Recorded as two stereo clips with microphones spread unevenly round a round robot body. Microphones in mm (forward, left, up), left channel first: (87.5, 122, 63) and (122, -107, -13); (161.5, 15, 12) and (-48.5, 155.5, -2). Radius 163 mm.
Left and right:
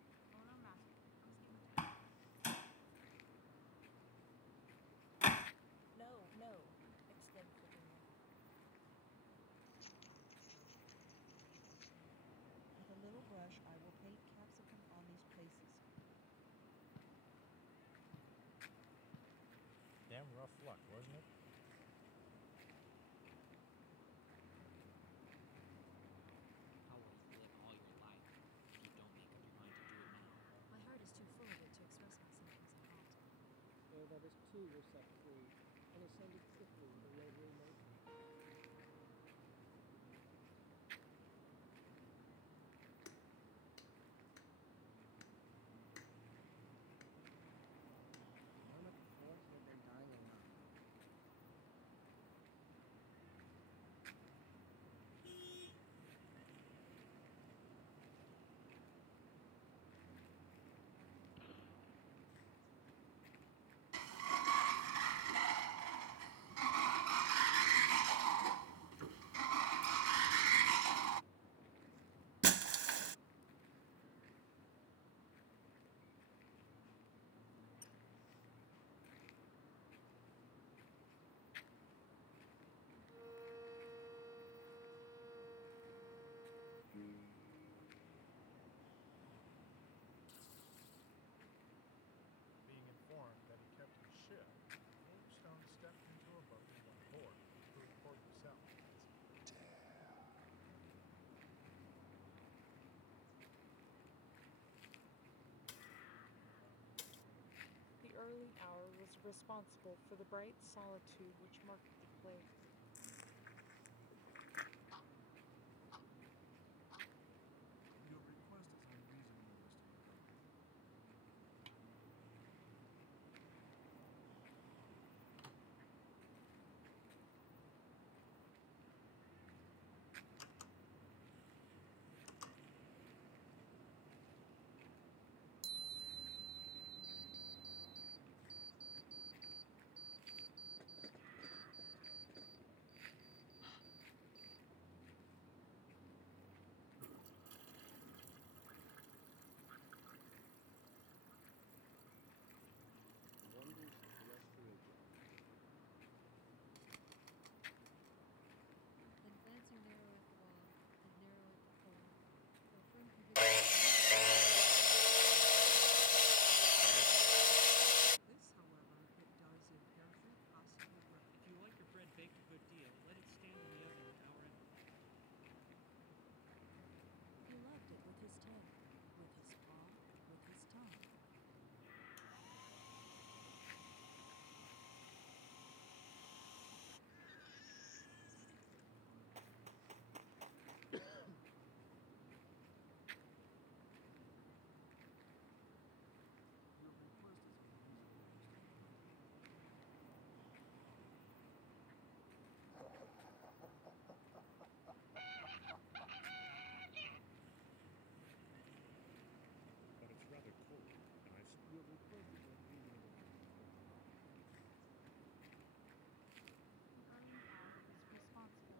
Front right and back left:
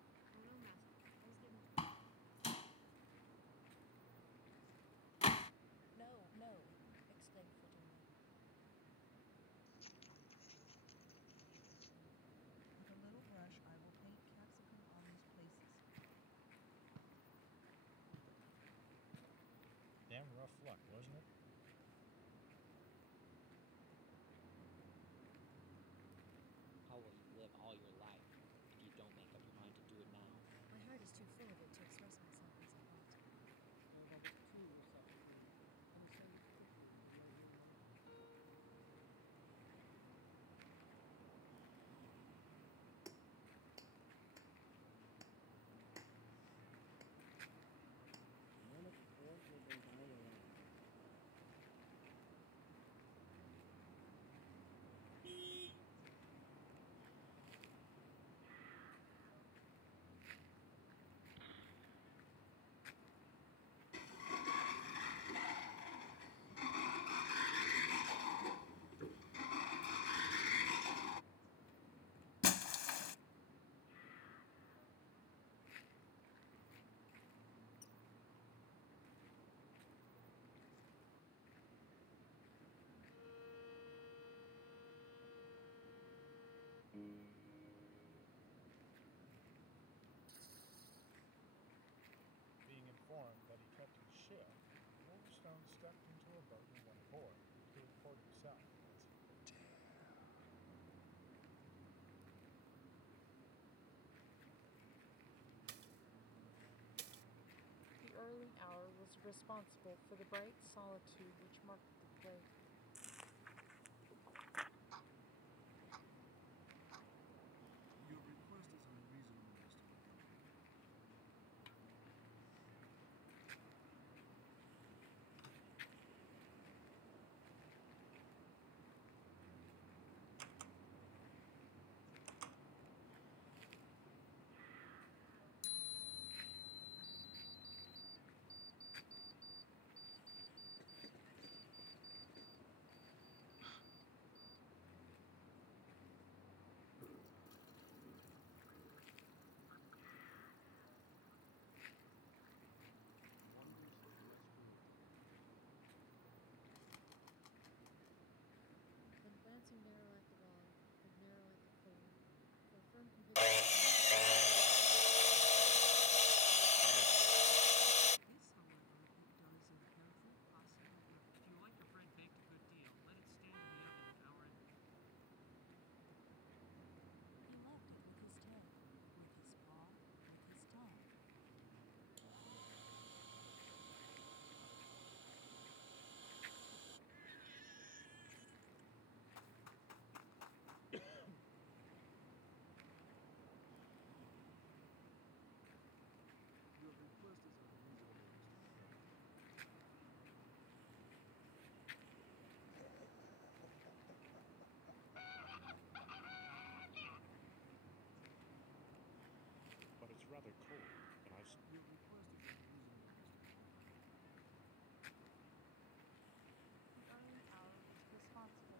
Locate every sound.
0.3 s a woman speaking: 90° left; by 1.7 s 80° left
1.8 s a door slam: 30° left
5.9 s a woman speaking: 20° left
9.7 s scissors: 35° left
12.8 s a woman speaking: 45° right
16.0 s footsteps: 140° left; by 19.4 s 95° left
20.1 s a man speaking: 165° right
26.9 s a man speaking: 85° left
30.7 s a woman speaking: 115° left
33.9 s a man speaking: 40° right
38.1 s a piano: 15° left
43.0 s a clap: 70° left
48.6 s a man speaking: 100° right
55.2 s a car horn: 90° left
61.4 s a gunshot: 170° left
63.9 s a sliding door: 95° right
72.4 s breaking glass: 65° right
77.8 s a squeak: 10° right
83.1 s a violin: 5° right
86.9 s a piano: 55° left
90.3 s tearing paper: 95° left
92.6 s a man speaking: 100° left
99.5 s whispering: 25° right
105.7 s a pop: 145° left
108.0 s a woman speaking: 25° left
113.0 s chewing: 60° left
114.9 s ticking: 140° left
118.0 s a man speaking: 115° left
121.7 s a snare drum: 20° right
125.4 s a microwave: 5° right
130.4 s a door slam: 145° left
135.6 s a chime: 45° right
137.0 s an alarm clock: 15° left
143.6 s a gasp: 115° left
146.9 s a toilet flushing: 110° right
153.4 s a man speaking: 40° right
156.8 s a bird: 55° right
159.2 s a woman speaking: 40° left
163.3 s sawing: 30° left
168.3 s a woman speaking: 75° right
171.3 s a man speaking: 25° right
173.5 s a car horn: 170° left
177.5 s a woman speaking: 65° right
182.2 s a hair dryer: 105° left
187.1 s a baby crying: 90° left
189.3 s running footsteps: 20° right
190.9 s a cough: 10° left
196.8 s a man speaking: 110° left
202.7 s laughter: 15° left
205.2 s a scream: 30° right
210.0 s a man speaking: 55° left
211.7 s a man speaking: 175° right
217.0 s a woman speaking: 145° left